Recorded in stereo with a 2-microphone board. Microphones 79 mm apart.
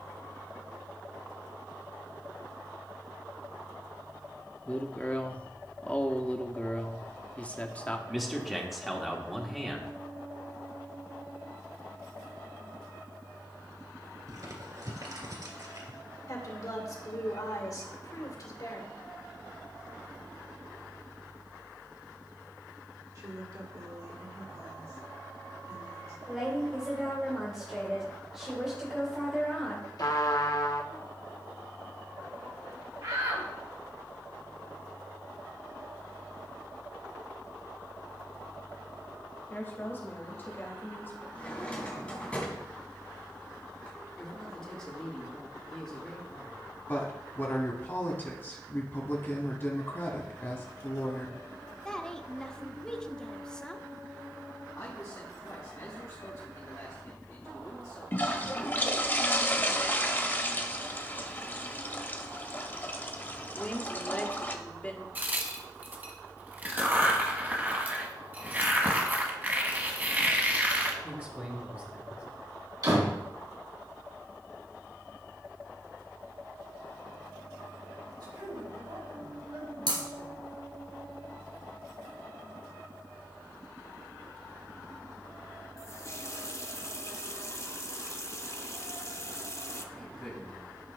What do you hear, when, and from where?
4.7 s a man speaking: 20° left (ahead or behind), 0.7 m
8.1 s a man speaking: centre (ahead or behind), 1.3 m
14.3 s crumpling: 55° right (ahead or behind), 1.9 m
16.3 s a woman speaking: 50° left (ahead or behind), 2.5 m
23.1 s a woman speaking: 45° right (ahead or behind), 1.9 m
26.3 s a woman speaking: 5° right (ahead or behind), 2 m
30.0 s a trumpet: 60° left (ahead or behind), 0.7 m
33.0 s a shout: 60° right (ahead or behind), 4 m
39.5 s a woman speaking: 30° left (ahead or behind), 2.5 m
41.4 s a drawer: 15° left (ahead or behind), 1.9 m
44.2 s a man speaking: 10° left (ahead or behind), 4.5 m
46.9 s a woman speaking: 30° left (ahead or behind), 1.4 m
51.9 s a woman speaking: 10° left (ahead or behind), 0.7 m
54.8 s a man speaking: 35° left (ahead or behind), 3.5 m
58.1 s a toilet flushing: 25° left (ahead or behind), 0.8 m
63.5 s a woman speaking: 20° left (ahead or behind), 1.4 m
65.2 s a crack: 20° right (ahead or behind), 1.1 m
71.0 s a man speaking: 20° right (ahead or behind), 3 m
72.8 s a door slam: 55° right (ahead or behind), 3 m
78.1 s a man speaking: 70° right (ahead or behind), 4 m
79.9 s breaking glass: 70° right (ahead or behind), 2.5 m
85.8 s a running tap: 40° left (ahead or behind), 0.6 m
90.0 s a man speaking: 5° left (ahead or behind), 3 m